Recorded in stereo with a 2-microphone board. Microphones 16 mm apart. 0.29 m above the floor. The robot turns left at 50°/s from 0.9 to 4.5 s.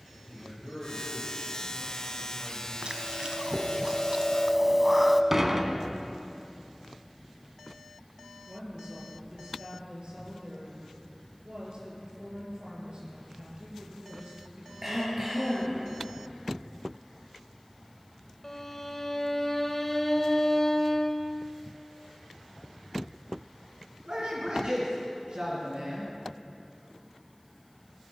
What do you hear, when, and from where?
0.3 s a man speaking: 125° left, 7 m; by 2.7 s 35° left, 7 m
2.8 s chewing: 90° right, 0.8 m; by 5.2 s 175° right, 0.8 m
5.3 s dishes clattering: 15° right (ahead or behind), 1.4 m
8.5 s a woman speaking: 65° right (ahead or behind), 5 m
14.8 s throat clearing: 25° right (ahead or behind), 5 m
18.4 s a violin: 20° left (ahead or behind), 1.4 m
24.1 s a man speaking: 55° right (ahead or behind), 4 m